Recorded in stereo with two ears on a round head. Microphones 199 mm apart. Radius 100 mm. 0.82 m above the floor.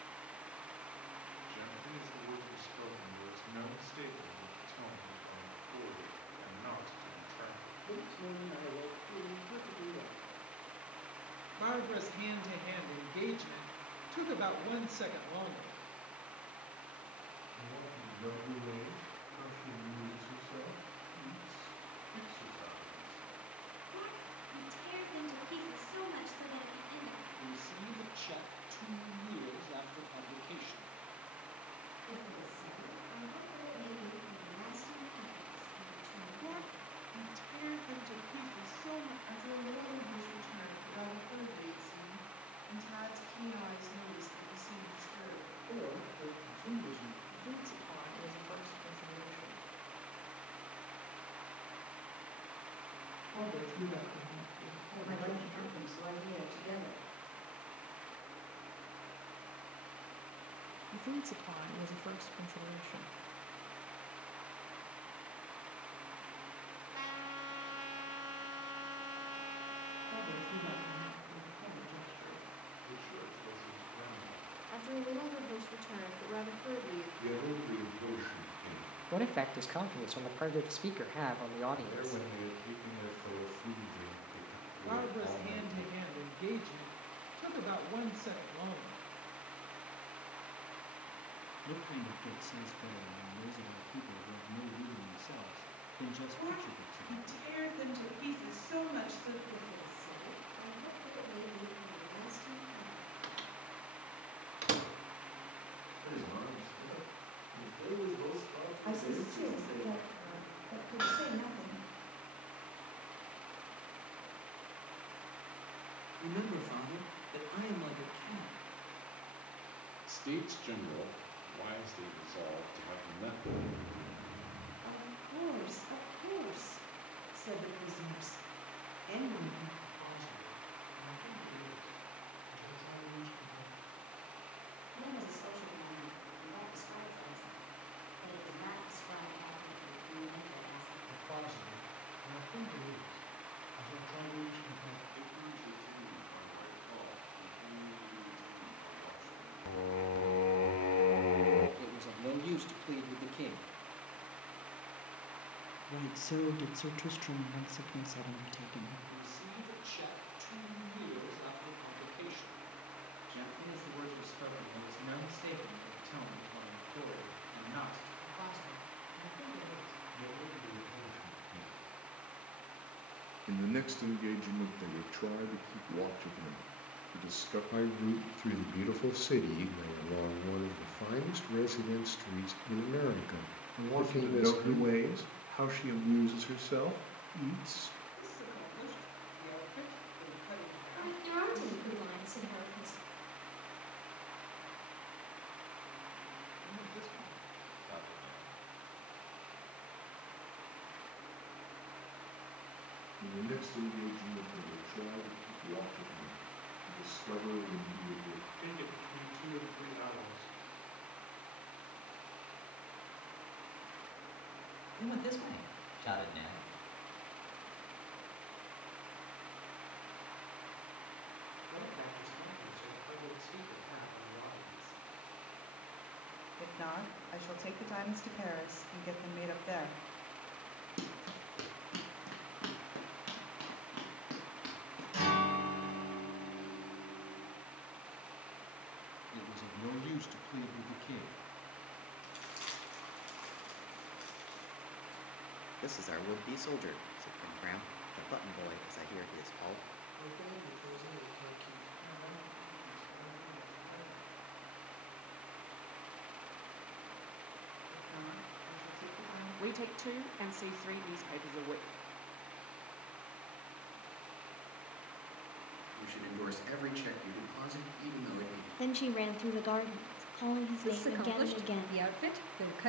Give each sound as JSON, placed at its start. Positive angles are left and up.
{"t": 1.5, "sound": "a man speaking", "side_deg": -50, "distance_m": 1.9}
{"t": 7.8, "sound": "a man speaking", "side_deg": 25, "distance_m": 1.3}
{"t": 11.6, "sound": "a woman speaking", "side_deg": -50, "distance_m": 1.3}
{"t": 17.6, "sound": "a man speaking", "side_deg": -40, "distance_m": 5.0}
{"t": 23.9, "sound": "a woman speaking", "side_deg": -60, "distance_m": 2.0}
{"t": 27.4, "sound": "a man speaking", "side_deg": -25, "distance_m": 1.1}
{"t": 32.1, "sound": "a woman speaking", "side_deg": -35, "distance_m": 6.5}
{"t": 36.4, "sound": "a woman speaking", "side_deg": -20, "distance_m": 1.0}
{"t": 39.2, "sound": "a woman speaking", "side_deg": -15, "distance_m": 5.0}
{"t": 45.7, "sound": "a man speaking", "side_deg": -30, "distance_m": 3.5}
{"t": 47.3, "sound": "a woman speaking", "side_deg": -10, "distance_m": 1.3}
{"t": 53.3, "sound": "a woman speaking", "side_deg": -30, "distance_m": 6.0}
{"t": 55.0, "sound": "a woman speaking", "side_deg": -50, "distance_m": 5.5}
{"t": 60.9, "sound": "a woman speaking", "side_deg": -30, "distance_m": 0.6}
{"t": 66.9, "sound": "a trumpet", "side_deg": -15, "distance_m": 1.0}
{"t": 70.1, "sound": "a woman speaking", "side_deg": -30, "distance_m": 2.0}
{"t": 72.8, "sound": "a man speaking", "side_deg": -40, "distance_m": 6.0}
{"t": 74.7, "sound": "a woman speaking", "side_deg": -5, "distance_m": 1.0}
{"t": 77.2, "sound": "a man speaking", "side_deg": -70, "distance_m": 2.5}
{"t": 79.1, "sound": "a man speaking", "side_deg": -5, "distance_m": 0.7}
{"t": 81.7, "sound": "a man speaking", "side_deg": 25, "distance_m": 1.9}
{"t": 84.8, "sound": "a woman speaking", "side_deg": -40, "distance_m": 0.9}
{"t": 91.7, "sound": "a man speaking", "side_deg": 55, "distance_m": 1.0}
{"t": 96.4, "sound": "a woman speaking", "side_deg": -55, "distance_m": 4.0}
{"t": 99.5, "sound": "a woman speaking", "side_deg": -45, "distance_m": 6.0}
{"t": 103.2, "sound": "a microwave", "side_deg": -35, "distance_m": 1.0}
{"t": 106.0, "sound": "a man speaking", "side_deg": -60, "distance_m": 3.0}
{"t": 108.8, "sound": "a woman speaking", "side_deg": -20, "distance_m": 3.0}
{"t": 111.0, "sound": "hammering", "side_deg": -5, "distance_m": 2.5}
{"t": 116.2, "sound": "a man speaking", "side_deg": -40, "distance_m": 1.8}
{"t": 120.1, "sound": "a man speaking", "side_deg": -35, "distance_m": 1.3}
{"t": 123.4, "sound": "an explosion", "side_deg": -45, "distance_m": 5.0}
{"t": 124.8, "sound": "a woman speaking", "side_deg": -50, "distance_m": 1.7}
{"t": 129.8, "sound": "a man speaking", "side_deg": -65, "distance_m": 3.5}
{"t": 134.9, "sound": "a woman speaking", "side_deg": -65, "distance_m": 4.5}
{"t": 141.1, "sound": "a man speaking", "side_deg": 5, "distance_m": 4.0}
{"t": 145.1, "sound": "a man speaking", "side_deg": -70, "distance_m": 1.7}
{"t": 149.7, "sound": "singing", "side_deg": 75, "distance_m": 0.5}
{"t": 151.8, "sound": "a man speaking", "side_deg": -30, "distance_m": 0.8}
{"t": 155.9, "sound": "a woman speaking", "side_deg": 35, "distance_m": 0.6}
{"t": 159.1, "sound": "a man speaking", "side_deg": -75, "distance_m": 2.5}
{"t": 163.3, "sound": "a man speaking", "side_deg": -60, "distance_m": 1.8}
{"t": 168.2, "sound": "a man speaking", "side_deg": -20, "distance_m": 3.5}
{"t": 170.1, "sound": "a man speaking", "side_deg": -20, "distance_m": 4.5}
{"t": 173.5, "sound": "a man speaking", "side_deg": -40, "distance_m": 0.6}
{"t": 177.7, "sound": "a man speaking", "side_deg": 45, "distance_m": 0.7}
{"t": 183.8, "sound": "a man speaking", "side_deg": -45, "distance_m": 1.1}
{"t": 188.2, "sound": "a woman speaking", "side_deg": 30, "distance_m": 1.7}
{"t": 190.9, "sound": "a woman speaking", "side_deg": -20, "distance_m": 4.0}
{"t": 196.6, "sound": "a man speaking", "side_deg": -20, "distance_m": 1.7}
{"t": 203.2, "sound": "a man speaking", "side_deg": -20, "distance_m": 5.5}
{"t": 208.6, "sound": "a man speaking", "side_deg": -45, "distance_m": 2.5}
{"t": 215.0, "sound": "a man speaking", "side_deg": 25, "distance_m": 2.0}
{"t": 221.7, "sound": "a man speaking", "side_deg": -55, "distance_m": 2.0}
{"t": 226.6, "sound": "a woman speaking", "side_deg": 10, "distance_m": 1.1}
{"t": 231.0, "sound": "running footsteps", "side_deg": -45, "distance_m": 2.0}
{"t": 235.1, "sound": "a guitar", "side_deg": -30, "distance_m": 3.5}
{"t": 239.3, "sound": "a man speaking", "side_deg": 65, "distance_m": 0.8}
{"t": 242.2, "sound": "crumpling", "side_deg": -5, "distance_m": 2.5}
{"t": 245.8, "sound": "a man speaking", "side_deg": 45, "distance_m": 0.6}
{"t": 250.2, "sound": "keys jangling", "side_deg": -65, "distance_m": 1.3}
{"t": 252.0, "sound": "a woman speaking", "side_deg": -65, "distance_m": 4.5}
{"t": 257.9, "sound": "a woman speaking", "side_deg": -70, "distance_m": 1.6}
{"t": 259.6, "sound": "a woman speaking", "side_deg": -15, "distance_m": 0.6}
{"t": 266.0, "sound": "a man speaking", "side_deg": -70, "distance_m": 1.9}
{"t": 268.8, "sound": "a woman speaking", "side_deg": 30, "distance_m": 0.6}
{"t": 270.9, "sound": "a woman speaking", "side_deg": -60, "distance_m": 0.8}